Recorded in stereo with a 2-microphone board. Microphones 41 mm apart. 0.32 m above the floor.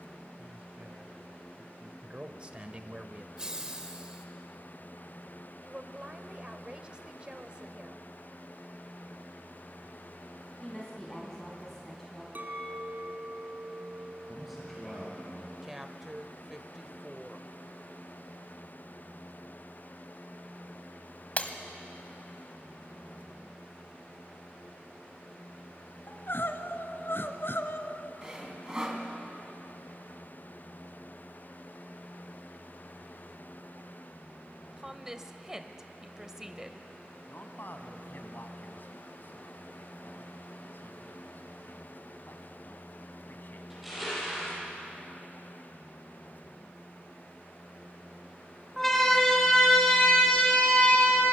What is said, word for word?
The girl was standing where we had... You were blindly, outrageously jealous of him. He must be ex-office Central. Chapter fifty-four. On this hint, he proceeded. Don't bother with him, Watkins.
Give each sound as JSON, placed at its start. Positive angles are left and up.
{"t": 0.4, "sound": "a man speaking", "side_deg": -55, "distance_m": 2.0}
{"t": 2.0, "sound": "a man speaking", "side_deg": -25, "distance_m": 1.1}
{"t": 3.4, "sound": "laughter", "side_deg": -20, "distance_m": 0.9}
{"t": 5.6, "sound": "a woman speaking", "side_deg": -25, "distance_m": 1.2}
{"t": 10.6, "sound": "a woman speaking", "side_deg": 10, "distance_m": 2.5}
{"t": 12.3, "sound": "a clink", "side_deg": -55, "distance_m": 2.5}
{"t": 14.3, "sound": "a man speaking", "side_deg": 0, "distance_m": 5.5}
{"t": 15.6, "sound": "a woman speaking", "side_deg": -5, "distance_m": 1.0}
{"t": 21.4, "sound": "breaking glass", "side_deg": 40, "distance_m": 1.3}
{"t": 26.1, "sound": "crying", "side_deg": 65, "distance_m": 1.0}
{"t": 28.2, "sound": "sawing", "side_deg": -20, "distance_m": 2.5}
{"t": 34.6, "sound": "a woman speaking", "side_deg": -10, "distance_m": 1.1}
{"t": 37.3, "sound": "a man speaking", "side_deg": 55, "distance_m": 1.9}
{"t": 43.7, "sound": "crushing", "side_deg": 0, "distance_m": 8.5}
{"t": 48.8, "sound": "a siren", "side_deg": 5, "distance_m": 2.5}